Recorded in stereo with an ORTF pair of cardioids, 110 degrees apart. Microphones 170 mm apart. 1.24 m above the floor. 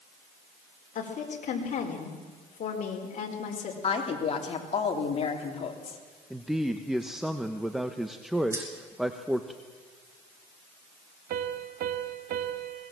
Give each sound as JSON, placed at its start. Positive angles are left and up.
{"t": 0.9, "sound": "a woman speaking", "azimuth_deg": 50, "distance_m": 4.5}
{"t": 3.8, "sound": "a woman speaking", "azimuth_deg": 40, "distance_m": 3.5}
{"t": 6.3, "sound": "a man speaking", "azimuth_deg": -5, "distance_m": 1.1}
{"t": 8.5, "sound": "keys jangling", "azimuth_deg": -15, "distance_m": 4.0}
{"t": 11.3, "sound": "a piano", "azimuth_deg": -70, "distance_m": 1.7}